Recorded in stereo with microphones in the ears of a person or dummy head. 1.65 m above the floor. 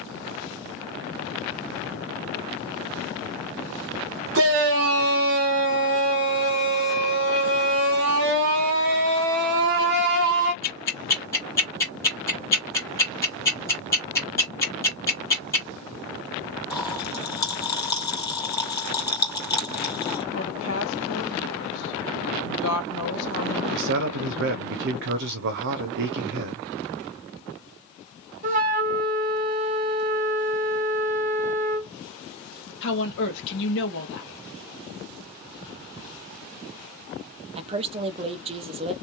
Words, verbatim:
He sat up in his bed and became conscious of a hot and aching head. How on earth can you know all that? I personally believe Jesus lived.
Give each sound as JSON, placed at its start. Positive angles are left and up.
{"t": 4.3, "sound": "a shout", "side_deg": -55, "distance_m": 0.9}
{"t": 10.6, "sound": "ticking", "side_deg": 20, "distance_m": 2.0}
{"t": 16.7, "sound": "a pop", "side_deg": 20, "distance_m": 2.5}
{"t": 20.4, "sound": "a woman speaking", "side_deg": 75, "distance_m": 1.4}
{"t": 23.7, "sound": "a man speaking", "side_deg": -60, "distance_m": 0.7}
{"t": 28.4, "sound": "a flute", "side_deg": -40, "distance_m": 0.6}
{"t": 32.8, "sound": "a woman speaking", "side_deg": 65, "distance_m": 1.5}
{"t": 37.5, "sound": "a woman speaking", "side_deg": -30, "distance_m": 0.8}